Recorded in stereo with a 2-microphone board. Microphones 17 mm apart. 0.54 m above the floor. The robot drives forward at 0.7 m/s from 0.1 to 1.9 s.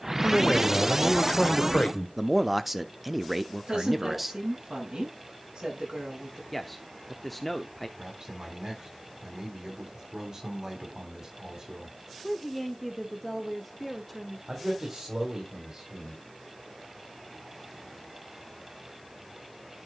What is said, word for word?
Underway, Lola. You're trying to frighten. The Morlocks, at any rate, were Doesn't carnivorous. That seem funny? Said the girl with the... Yes, but this note, I... Perhaps in my next, I may be able to throw some light upon this also. Prove Yankee that the Delaware spear returned. I drifted slowly from the screen.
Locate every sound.
0.2 s a man speaking: 60° left (ahead or behind), 1.8 m; by 2.1 s 55° left (ahead or behind), 1.8 m
2.2 s a man speaking: 10° right (ahead or behind), 0.7 m
3.7 s a woman speaking: 70° right (ahead or behind), 6.5 m
6.5 s a man speaking: 5° left (ahead or behind), 0.8 m
8.0 s a man speaking: 45° right (ahead or behind), 3.5 m
12.2 s a woman speaking: centre (ahead or behind), 1.1 m
14.5 s a man speaking: 40° right (ahead or behind), 3.5 m